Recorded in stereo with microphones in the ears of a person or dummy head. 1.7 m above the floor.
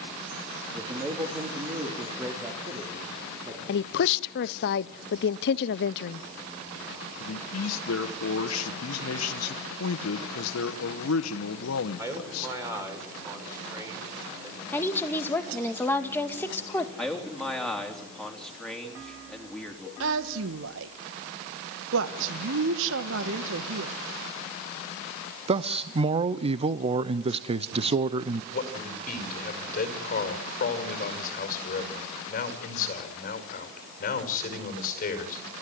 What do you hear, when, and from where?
0.7 s a man speaking: 15° right (ahead or behind), 2.5 m; by 3.6 s 25° right (ahead or behind), 4 m
3.7 s a woman speaking: 60° left (ahead or behind), 0.7 m
7.2 s a man speaking: 80° left, 1.7 m
12.0 s a man speaking: 15° right (ahead or behind), 4.5 m
14.7 s a woman speaking: 10° left (ahead or behind), 1.9 m
17.0 s a man speaking: 5° left (ahead or behind), 3.5 m
20.0 s a woman speaking: 70° right (ahead or behind), 2.0 m
25.5 s a man speaking: 30° right (ahead or behind), 0.8 m
28.5 s a man speaking: 45° left (ahead or behind), 5 m